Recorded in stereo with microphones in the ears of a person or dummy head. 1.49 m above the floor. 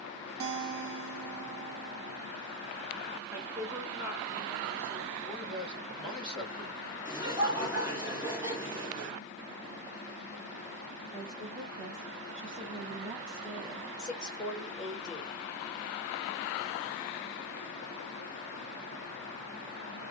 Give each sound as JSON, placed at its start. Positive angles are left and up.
{"t": 0.4, "sound": "a guitar", "side_deg": -80, "distance_m": 0.5}
{"t": 3.3, "sound": "a woman speaking", "side_deg": -20, "distance_m": 1.3}
{"t": 5.2, "sound": "a man speaking", "side_deg": 5, "distance_m": 1.8}
{"t": 7.0, "sound": "laughter", "side_deg": -20, "distance_m": 1.6}
{"t": 11.1, "sound": "a woman speaking", "side_deg": -5, "distance_m": 1.1}
{"t": 14.0, "sound": "a woman speaking", "side_deg": -5, "distance_m": 1.8}